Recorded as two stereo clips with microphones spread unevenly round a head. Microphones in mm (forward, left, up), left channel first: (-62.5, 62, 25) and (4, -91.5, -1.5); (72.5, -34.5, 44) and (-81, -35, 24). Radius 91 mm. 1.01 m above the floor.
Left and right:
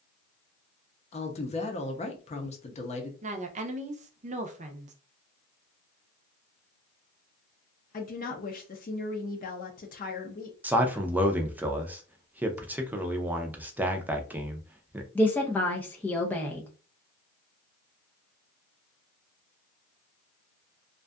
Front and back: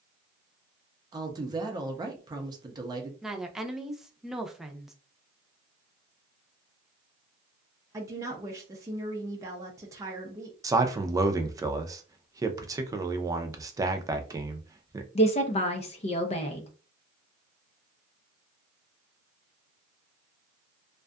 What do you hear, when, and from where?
1.1 s a woman speaking: 150° left, 0.7 m
3.2 s a woman speaking: 95° right, 0.6 m
7.9 s a woman speaking: 130° left, 0.6 m
10.6 s a man speaking: 130° right, 0.5 m
15.2 s a woman speaking: 25° left, 0.5 m